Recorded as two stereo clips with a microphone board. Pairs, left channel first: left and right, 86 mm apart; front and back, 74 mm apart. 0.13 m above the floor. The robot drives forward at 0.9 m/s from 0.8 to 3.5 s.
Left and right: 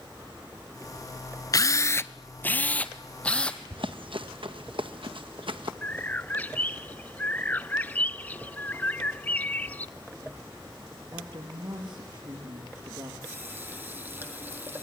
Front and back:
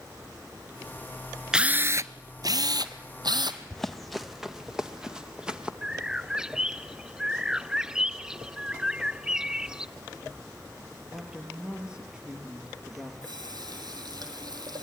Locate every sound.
1.5 s a drill: 105° left, 0.6 m; by 3.6 s 170° left, 2.0 m
3.7 s running footsteps: 85° right, 1.1 m; by 5.7 s 100° right, 2.5 m
5.8 s a bird: 120° left, 0.5 m
11.1 s a woman speaking: 105° right, 3.5 m
13.2 s a running tap: 155° right, 3.5 m